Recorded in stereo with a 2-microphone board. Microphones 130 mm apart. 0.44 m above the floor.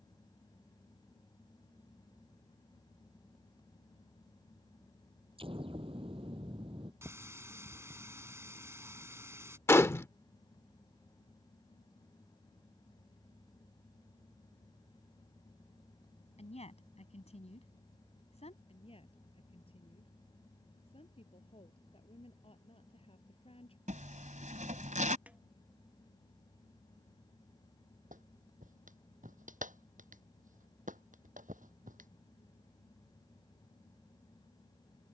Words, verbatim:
And yet, I continued, some and yet, I continued, some people hold that women ought not to have the franchise.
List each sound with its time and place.
5.4 s an explosion: 45° right (ahead or behind)
7.0 s a running tap: 20° right (ahead or behind)
9.7 s a gunshot: 20° left (ahead or behind)
16.4 s a woman speaking: 55° left (ahead or behind)
18.7 s a woman speaking: 45° left (ahead or behind)
23.9 s a zipper: 70° right (ahead or behind)
25.3 s a snare drum: 10° right (ahead or behind)
28.1 s a clap: 80° right